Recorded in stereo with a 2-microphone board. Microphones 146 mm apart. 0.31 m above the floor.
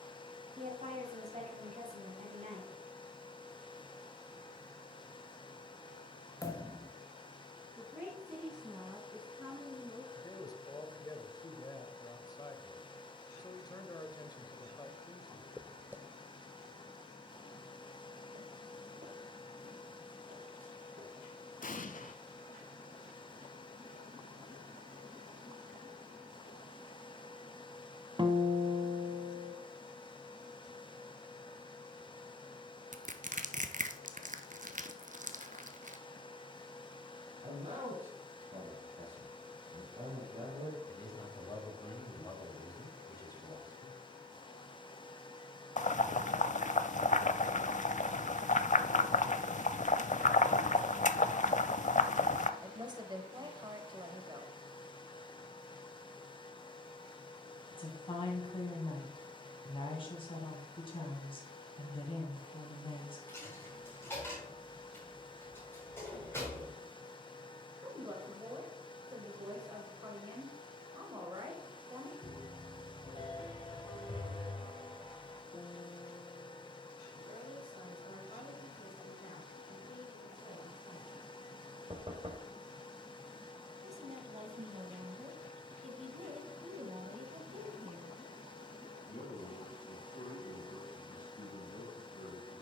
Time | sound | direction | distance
0.6 | a woman speaking | 50° right (ahead or behind) | 2.5 m
6.4 | a pop | 20° left (ahead or behind) | 0.6 m
7.8 | a woman speaking | 10° right (ahead or behind) | 3 m
10.2 | a man speaking | 25° left (ahead or behind) | 0.9 m
15.6 | footsteps | 10° left (ahead or behind) | 0.6 m
21.6 | an explosion | 65° left (ahead or behind) | 0.6 m
28.2 | a guitar | 35° right (ahead or behind) | 0.7 m
32.9 | crushing | 65° right (ahead or behind) | 0.8 m
37.4 | a man speaking | 45° right (ahead or behind) | 2.5 m
40.9 | a man speaking | 25° left (ahead or behind) | 2.5 m
45.8 | boiling | 60° left (ahead or behind) | 0.6 m
52.6 | a woman speaking | 30° right (ahead or behind) | 1.2 m
57.7 | a woman speaking | 35° left (ahead or behind) | 2.5 m
63.3 | a dropped coin | 15° left (ahead or behind) | 5.5 m
67.8 | a woman speaking | 25° right (ahead or behind) | 1.7 m
72.2 | a piano | 35° left (ahead or behind) | 2 m
75.5 | a guitar | 10° left (ahead or behind) | 5 m
77.2 | a woman speaking | 35° left (ahead or behind) | 2.0 m
81.9 | knocking | 40° right (ahead or behind) | 1.2 m
83.8 | a woman speaking | 50° right (ahead or behind) | 1.9 m
89.1 | a man speaking | 55° left (ahead or behind) | 2 m